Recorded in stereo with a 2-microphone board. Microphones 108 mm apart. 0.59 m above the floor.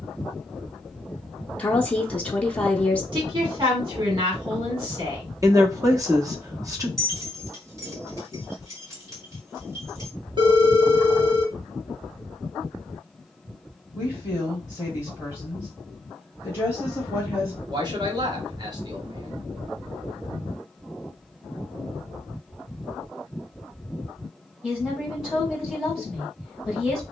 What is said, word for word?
Carl's Heath was twenty-five years. Stick your thumb through a knot hole and say. In their places stood. We feel, say these persons, the justice of what has. Why should I laugh? Asked the old man. He has never even told me that he loves me, but he is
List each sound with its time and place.
1.6 s a woman speaking: 10° left (ahead or behind), 0.6 m
3.1 s a woman speaking: 45° right (ahead or behind), 1.9 m
5.4 s a woman speaking: 30° right (ahead or behind), 0.6 m
7.0 s keys jangling: 30° right (ahead or behind), 1.7 m
10.4 s a phone ringing: 45° right (ahead or behind), 0.9 m
13.9 s a woman speaking: 20° right (ahead or behind), 2 m
17.7 s a man speaking: 40° right (ahead or behind), 0.9 m
24.6 s a woman speaking: 5° right (ahead or behind), 1.5 m